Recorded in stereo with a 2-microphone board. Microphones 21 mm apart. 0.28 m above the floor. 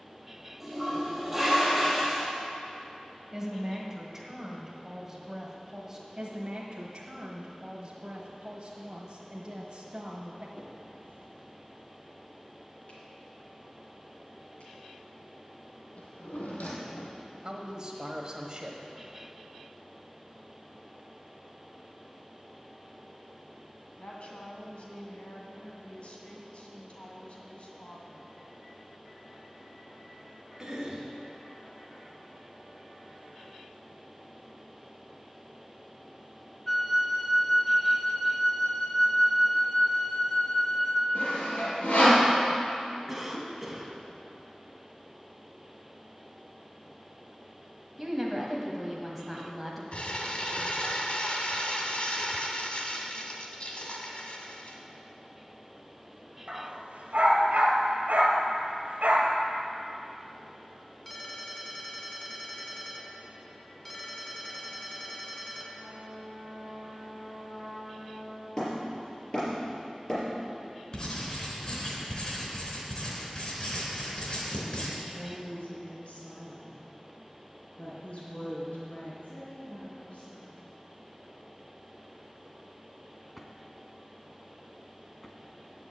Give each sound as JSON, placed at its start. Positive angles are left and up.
{"t": 0.6, "sound": "a toilet flushing", "side_deg": -5, "distance_m": 4.5}
{"t": 3.3, "sound": "a woman speaking", "side_deg": -20, "distance_m": 1.8}
{"t": 6.2, "sound": "a woman speaking", "side_deg": -40, "distance_m": 1.3}
{"t": 10.6, "sound": "a finger snap", "side_deg": 60, "distance_m": 3.5}
{"t": 16.0, "sound": "a drawer", "side_deg": 90, "distance_m": 2.0}
{"t": 17.4, "sound": "a man speaking", "side_deg": -30, "distance_m": 1.2}
{"t": 24.0, "sound": "a woman speaking", "side_deg": 55, "distance_m": 2.0}
{"t": 30.6, "sound": "a cough", "side_deg": -30, "distance_m": 2.5}
{"t": 36.7, "sound": "a flute", "side_deg": 15, "distance_m": 1.4}
{"t": 41.1, "sound": "sawing", "side_deg": 70, "distance_m": 4.5}
{"t": 43.1, "sound": "a cough", "side_deg": -5, "distance_m": 2.5}
{"t": 48.0, "sound": "a woman speaking", "side_deg": 5, "distance_m": 1.3}
{"t": 49.9, "sound": "crumpling", "side_deg": 55, "distance_m": 1.3}
{"t": 56.5, "sound": "a dog barking", "side_deg": -85, "distance_m": 1.7}
{"t": 61.0, "sound": "a ringtone", "side_deg": 5, "distance_m": 1.4}
{"t": 65.8, "sound": "a trumpet", "side_deg": 60, "distance_m": 3.5}
{"t": 68.6, "sound": "hammering", "side_deg": 30, "distance_m": 4.5}
{"t": 70.9, "sound": "writing", "side_deg": 35, "distance_m": 3.0}
{"t": 75.1, "sound": "a woman speaking", "side_deg": 60, "distance_m": 4.0}
{"t": 79.2, "sound": "a woman speaking", "side_deg": 60, "distance_m": 3.0}
{"t": 83.4, "sound": "a drawer", "side_deg": 5, "distance_m": 1.0}